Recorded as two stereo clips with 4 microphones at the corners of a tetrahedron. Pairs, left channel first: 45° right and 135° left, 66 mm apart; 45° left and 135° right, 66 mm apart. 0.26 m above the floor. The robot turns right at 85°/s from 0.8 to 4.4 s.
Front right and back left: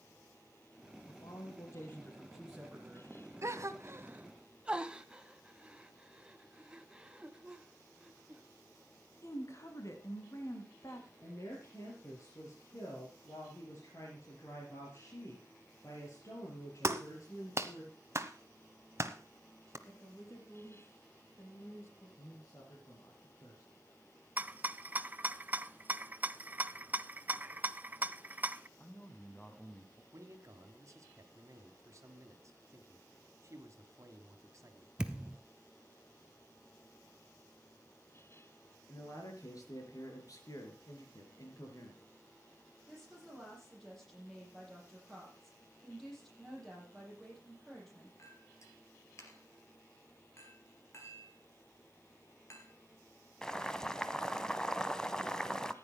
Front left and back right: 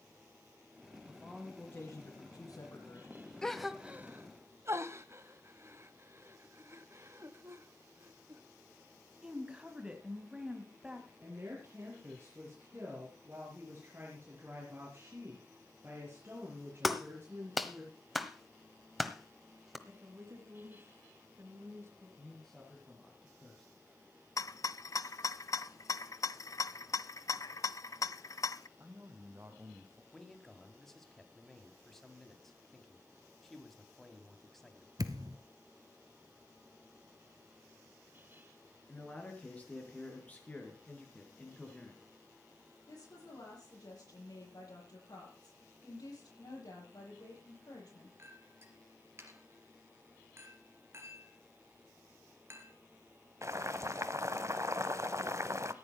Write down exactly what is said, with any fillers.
Following quotations are from two separate versions. He uncovered it and ran back. And their campus was killed while he was trying to drive off sheep by a stone which a herdsman threw. If a wizard believes the moon is he suffered from thirst. I know not only for when he had gone, Missus Pet remained for some minutes thinking. She was aflame with excitement. In the latter case, they appear obscure, intricate, incoherent. This was the last suggestion made by Doctor Cox, induced no doubt by the great encouragement.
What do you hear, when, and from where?
1.1 s a man speaking: 65° right, 2.5 m; by 3.1 s 110° left, 2.5 m
3.4 s a gasp: 120° left, 0.9 m; by 8.4 s 155° right, 0.9 m
9.2 s a woman speaking: 60° right, 1.7 m
11.2 s a woman speaking: 80° right, 4.5 m
16.8 s a clap: 140° left, 1.1 m
19.9 s a woman speaking: 85° right, 5 m
22.2 s a man speaking: 40° right, 2.5 m
24.4 s a rattle: 75° left, 0.5 m
28.8 s a man speaking: 100° right, 2.0 m
30.1 s a man speaking: 130° left, 2 m
35.0 s a thud: 150° right, 1.0 m
38.9 s a man speaking: 20° right, 5 m
42.9 s a woman speaking: 40° left, 9 m
48.2 s a clink: 85° right, 3 m
53.4 s boiling: 120° right, 0.9 m